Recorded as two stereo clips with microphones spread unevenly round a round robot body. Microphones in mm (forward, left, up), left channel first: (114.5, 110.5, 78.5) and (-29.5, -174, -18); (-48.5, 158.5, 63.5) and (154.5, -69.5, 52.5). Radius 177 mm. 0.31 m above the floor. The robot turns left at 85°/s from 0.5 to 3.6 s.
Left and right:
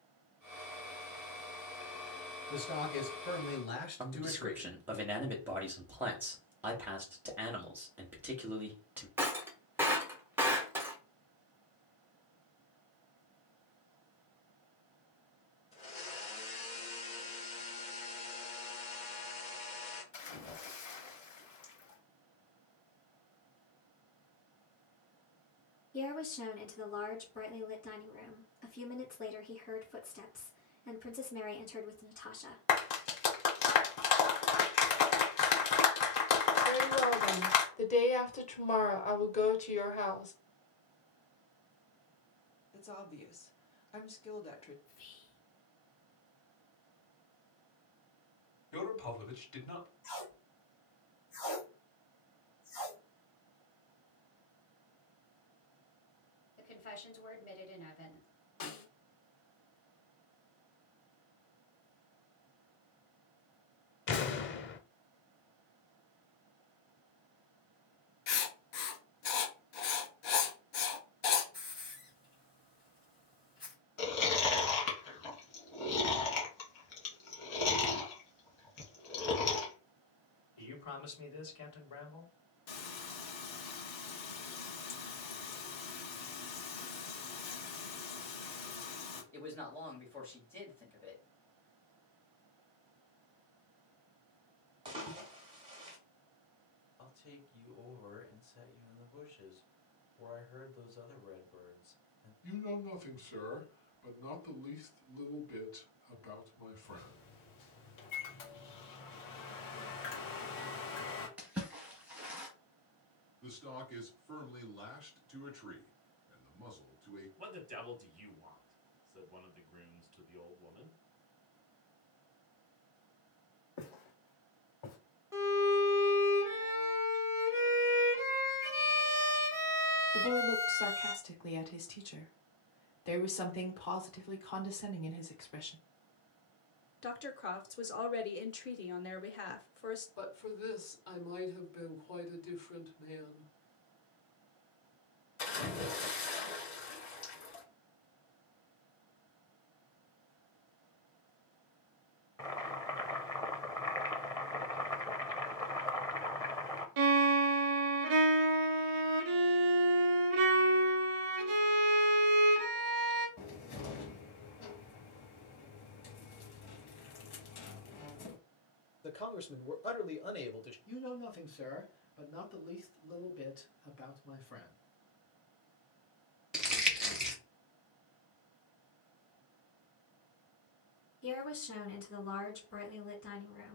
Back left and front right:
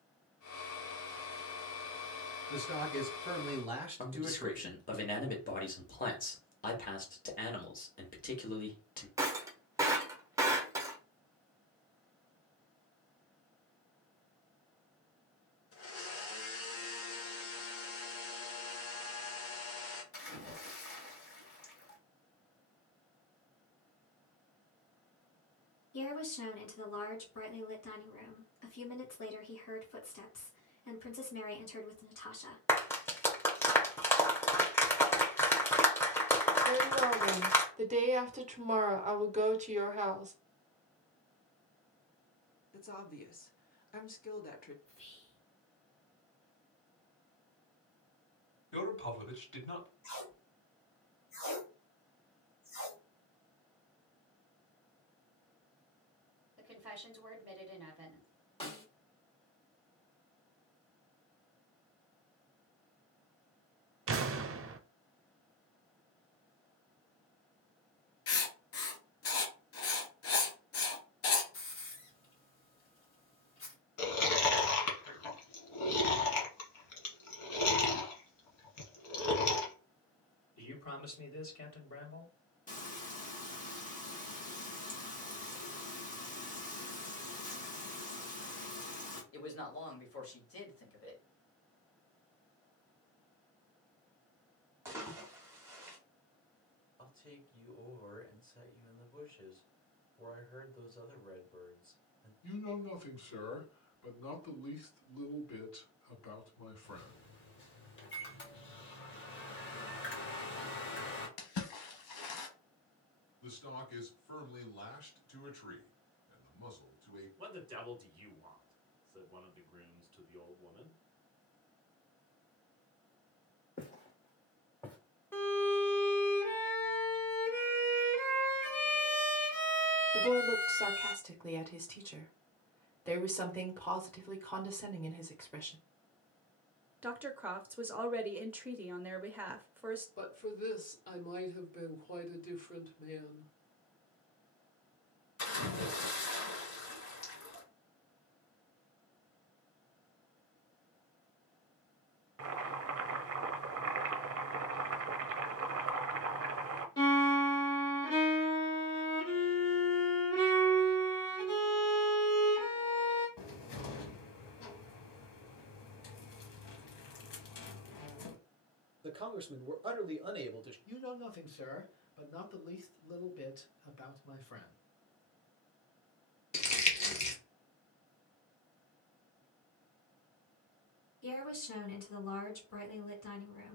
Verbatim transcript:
The stalk is firmly lashed From the description of inanimate bodies and plants, I passed to animals, and particularly to... Pierre was shown into the large, brightly lit dining room. A few minutes later he heard footsteps, and Princess Mary entered with Natasha. Very well then. The day after tomorrow I will go to your house. It's obvious. I'm skilled at trick. Fyodor Pavlovich did not... The confessions were admitted in evidence. Do you promise me this, Captain Bramble? It was not long before she did think of it. I'll take you over and set you in the bushes, where I heard those other redbirds. And you know nothing, sir, but not the least little bit about my friend. The stalk is firmly lashed to a tree, and the muzzle to a... What the devil do you want? Said one of the grooms to the old woman. The boy looked sarcastically at his teacher. There was something positively condescending in his expression. Doctor Crofts was already entreating on their behalf for a... But for this, I might have been quite a different man. The congressmen were utterly unable to... You know nothing, sir, but not the least little bit about my friend. Pierre was shown into the large, brightly lit dining room.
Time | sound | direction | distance
2.5 | a man speaking | 125° left | 2 m
4.0 | a man speaking | 175° right | 1.1 m
9.2 | breaking glass | 110° right | 0.7 m
15.7 | a blender | 145° left | 1.3 m
20.1 | a splash | 110° left | 3 m
25.9 | a woman speaking | 140° left | 1.7 m
32.7 | a clap | 50° left | 1.2 m
36.7 | a woman speaking | 15° right | 0.9 m
42.7 | a woman speaking | 150° left | 0.9 m
44.9 | whispering | 65° left | 2.0 m
48.7 | a man speaking | 85° left | 2.5 m
50.0 | tape being pulled | 100° left | 2 m
56.6 | a woman speaking | 30° left | 1.6 m
58.6 | a snare drum | 65° left | 1.9 m
64.1 | an explosion | straight ahead | 0.6 m
68.3 | writing | 85° left | 1.0 m
71.5 | a hiss | 150° left | 2.5 m
74.0 | chewing | 105° left | 1.2 m
80.6 | a man speaking | 100° left | 2.5 m
82.7 | frying | 70° left | 1.4 m
89.3 | a man speaking | 160° left | 1.6 m
94.8 | a splash | 120° right | 1.3 m
97.0 | a man speaking | 60° left | 2 m
102.4 | a man speaking | 110° left | 3 m
106.8 | a microwave | 95° left | 1.5 m
111.4 | a splash | 160° left | 0.9 m
113.4 | a man speaking | 165° left | 2.5 m
117.4 | a man speaking | 110° right | 1.5 m
123.8 | footsteps | 70° left | 1.3 m
125.3 | a violin | 145° right | 0.9 m
130.1 | a woman speaking | 50° left | 1.2 m
137.0 | a woman speaking | 20° left | 0.9 m
140.2 | a woman speaking | 85° left | 1.5 m
145.4 | a splash | 100° left | 3 m
152.4 | boiling | 30° right | 0.6 m
157.0 | a violin | 150° right | 0.7 m
163.4 | a cupboard door | 110° left | 0.9 m
169.0 | a man speaking | 25° right | 0.9 m
170.9 | a man speaking | 125° left | 1.5 m
176.5 | crumpling | 175° right | 0.9 m
181.2 | a woman speaking | 125° left | 1.9 m